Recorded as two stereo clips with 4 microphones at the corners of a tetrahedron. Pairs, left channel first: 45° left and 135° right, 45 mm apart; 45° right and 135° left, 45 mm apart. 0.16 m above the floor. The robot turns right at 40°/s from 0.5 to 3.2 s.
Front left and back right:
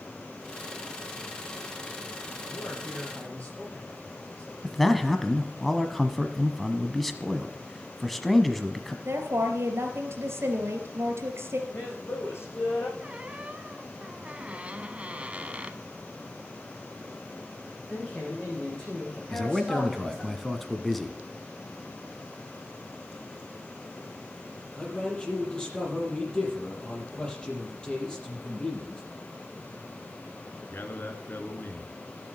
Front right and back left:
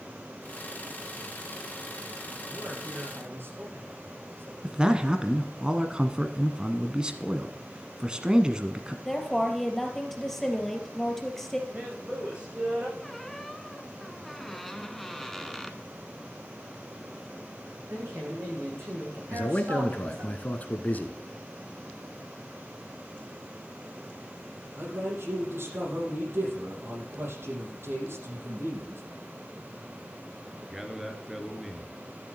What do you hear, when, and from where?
2.5 s a man speaking: 75° left, 6.5 m; by 4.5 s 100° left, 6.5 m
4.6 s a man speaking: 125° left, 1.1 m
9.1 s a woman speaking: 130° right, 3.5 m
11.7 s a woman speaking: 70° left, 8 m
13.0 s a squeak: 125° right, 1.1 m
17.9 s a man speaking: 105° left, 7.5 m
19.3 s a man speaking: 40° right, 1.4 m
24.8 s a man speaking: 115° left, 6 m
30.7 s a man speaking: 55° left, 2.5 m